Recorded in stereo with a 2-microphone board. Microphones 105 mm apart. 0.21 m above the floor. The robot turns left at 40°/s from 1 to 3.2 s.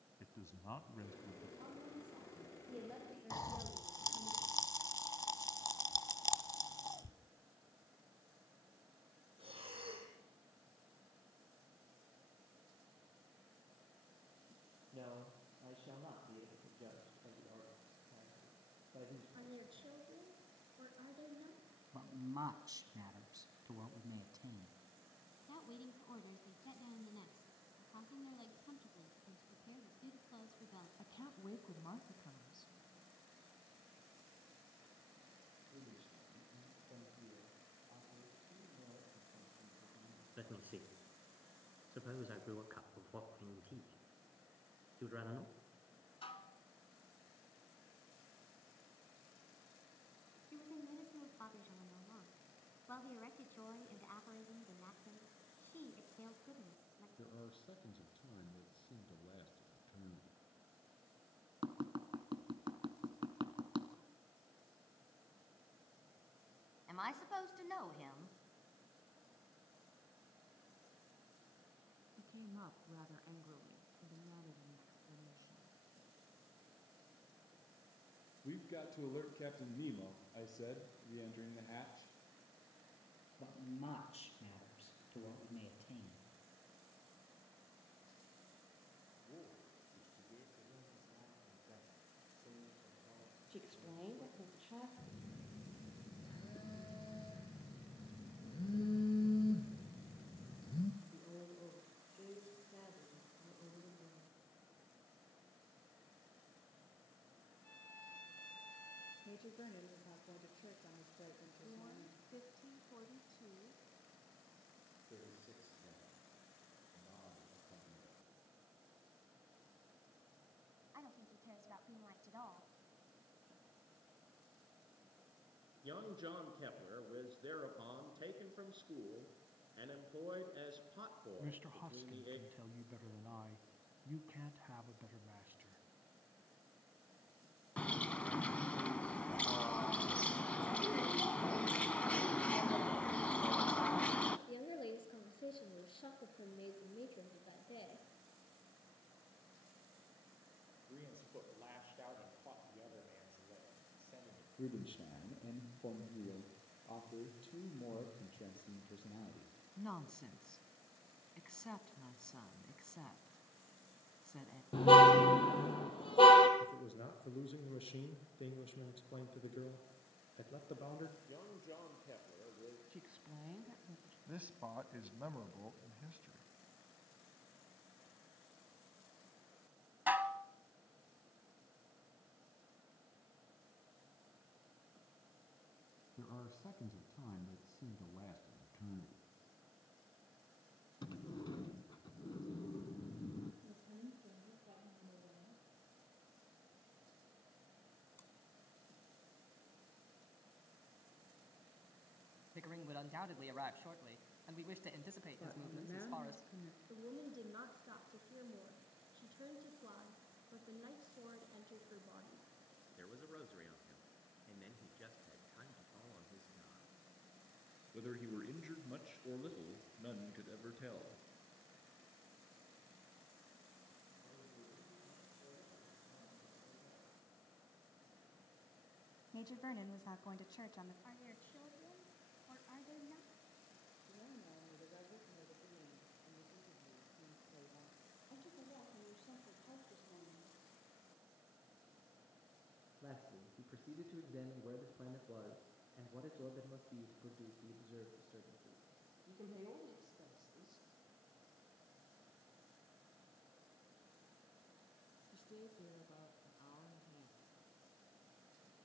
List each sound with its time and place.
0.2 s a man speaking: 25° left (ahead or behind), 1.1 m; by 1.5 s 30° left (ahead or behind), 1.1 m
1.6 s a woman speaking: 115° right, 9 m; by 4.3 s straight behind, 9 m
3.3 s a pop: 30° left (ahead or behind), 0.7 m
9.4 s breathing: 60° right (ahead or behind), 3.5 m
14.9 s a man speaking: 60° right (ahead or behind), 4.5 m
19.3 s a woman speaking: 55° right (ahead or behind), 3 m
21.9 s a man speaking: 35° right (ahead or behind), 1.6 m
25.4 s a woman speaking: 50° left (ahead or behind), 1.8 m
31.0 s a woman speaking: 40° left (ahead or behind), 1.9 m
35.7 s a man speaking: 75° right (ahead or behind), 8 m
40.4 s a man speaking: 15° right (ahead or behind), 2.5 m
46.2 s dishes clattering: 60° left (ahead or behind), 1.4 m
50.5 s a woman speaking: 20° left (ahead or behind), 2.5 m
57.2 s a man speaking: 55° left (ahead or behind), 2.5 m
61.6 s tapping: 55° right (ahead or behind), 1.3 m
66.9 s a woman speaking: 5° right (ahead or behind), 1.8 m
72.2 s a woman speaking: 35° right (ahead or behind), 1.9 m
78.4 s a man speaking: 35° left (ahead or behind), 4 m
83.4 s a man speaking: 75° left (ahead or behind), 5 m
89.2 s a man speaking: 20° left (ahead or behind), 4.5 m
90.6 s a man speaking: 30° right (ahead or behind), 10 m
93.5 s a woman speaking: 5° right (ahead or behind), 5 m
95.0 s a phone buzzing: 50° left (ahead or behind), 2.5 m
101.0 s a woman speaking: 15° left (ahead or behind), 6.5 m
107.6 s a violin: 20° left (ahead or behind), 6.5 m
109.2 s a woman speaking: 50° left (ahead or behind), 4 m
111.6 s a woman speaking: 45° left (ahead or behind), 1.8 m
115.1 s a man speaking: 25° left (ahead or behind), 6.5 m
120.9 s a woman speaking: 30° right (ahead or behind), 1.8 m
125.8 s a man speaking: 50° right (ahead or behind), 3 m
131.4 s a man speaking: 20° right (ahead or behind), 1.3 m
137.8 s a bird: 10° left (ahead or behind), 0.8 m
144.5 s a woman speaking: 50° left (ahead or behind), 3.5 m
150.9 s a man speaking: 20° right (ahead or behind), 5.5 m
154.6 s a man speaking: 55° left (ahead or behind), 4.5 m
159.8 s a woman speaking: 5° left (ahead or behind), 1.5 m
164.7 s a car horn: 55° left (ahead or behind), 2.5 m
166.6 s a man speaking: 65° left (ahead or behind), 3.5 m
171.3 s a man speaking: 30° left (ahead or behind), 4 m
172.9 s a woman speaking: 15° right (ahead or behind), 1.7 m
174.3 s a man speaking: 15° right (ahead or behind), 1.1 m
180.1 s dishes clattering: 20° right (ahead or behind), 0.7 m
186.2 s a man speaking: 30° left (ahead or behind), 1.8 m
191.0 s a sliding door: 45° left (ahead or behind), 1.5 m
193.6 s a woman speaking: 75° right (ahead or behind), 5.5 m
198.2 s chewing: 20° left (ahead or behind), 2 m
202.6 s a man speaking: 20° right (ahead or behind), 1.2 m
205.4 s a woman speaking: 25° left (ahead or behind), 3 m
206.9 s a woman speaking: 45° right (ahead or behind), 2.5 m
213.0 s a man speaking: 10° left (ahead or behind), 3 m
217.9 s a man speaking: 5° right (ahead or behind), 3.5 m
224.2 s a man speaking: 80° left, 9.5 m
229.3 s a woman speaking: 40° left (ahead or behind), 1.4 m
231.0 s a woman speaking: 15° left (ahead or behind), 1.7 m
234.1 s a woman speaking: 60° left (ahead or behind), 4.5 m
238.3 s a woman speaking: 70° left (ahead or behind), 6 m
243.0 s a man speaking: 20° right (ahead or behind), 3 m
249.3 s a woman speaking: 45° right (ahead or behind), 7.5 m
255.3 s a woman speaking: 55° left (ahead or behind), 2.5 m